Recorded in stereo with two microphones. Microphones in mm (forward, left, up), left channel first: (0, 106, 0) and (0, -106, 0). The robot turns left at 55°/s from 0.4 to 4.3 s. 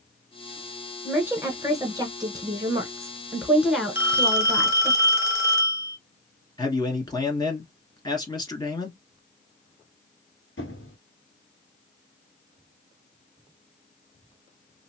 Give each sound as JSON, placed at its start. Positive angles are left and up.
{"t": 1.1, "sound": "a woman speaking", "side_deg": -5, "distance_m": 1.1}
{"t": 4.0, "sound": "a phone ringing", "side_deg": -10, "distance_m": 1.0}
{"t": 6.6, "sound": "a man speaking", "side_deg": 20, "distance_m": 1.2}
{"t": 10.6, "sound": "a squeak", "side_deg": 70, "distance_m": 1.7}